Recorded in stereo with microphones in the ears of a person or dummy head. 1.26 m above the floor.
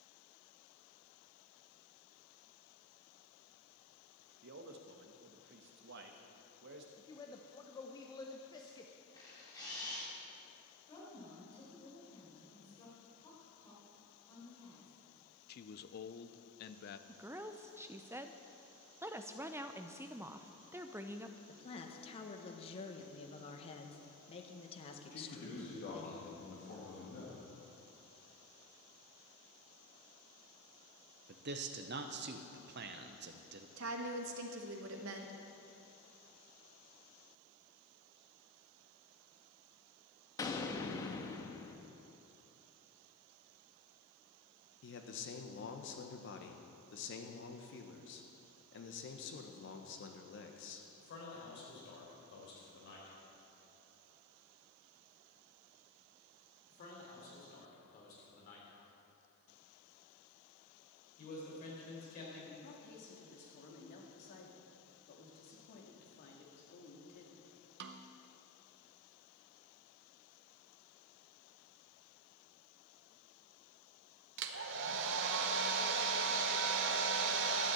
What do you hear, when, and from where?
4.4 s a man speaking: 60° right (ahead or behind), 1.1 m
7.0 s a man speaking: 25° left (ahead or behind), 0.7 m
9.1 s a camera shutter: 25° left (ahead or behind), 3 m
10.9 s a woman speaking: 30° left (ahead or behind), 4.5 m
15.5 s a man speaking: 50° left (ahead or behind), 0.6 m
17.1 s a woman speaking: 10° right (ahead or behind), 0.6 m
21.5 s a woman speaking: 30° left (ahead or behind), 1.4 m
25.1 s a man speaking: 55° left (ahead or behind), 2.5 m
31.3 s a man speaking: 50° right (ahead or behind), 0.8 m
33.8 s a woman speaking: 70° right (ahead or behind), 1.4 m
40.4 s an explosion: 20° left (ahead or behind), 0.9 m
44.8 s a man speaking: 60° left (ahead or behind), 1.3 m
51.0 s a man speaking: 65° left (ahead or behind), 4.5 m
56.7 s a man speaking: 55° left (ahead or behind), 3 m
61.2 s a man speaking: 50° left (ahead or behind), 4.5 m
62.6 s a woman speaking: 60° left (ahead or behind), 2 m
67.8 s a snare drum: 60° right (ahead or behind), 0.6 m
74.4 s a hair dryer: 70° right (ahead or behind), 1.0 m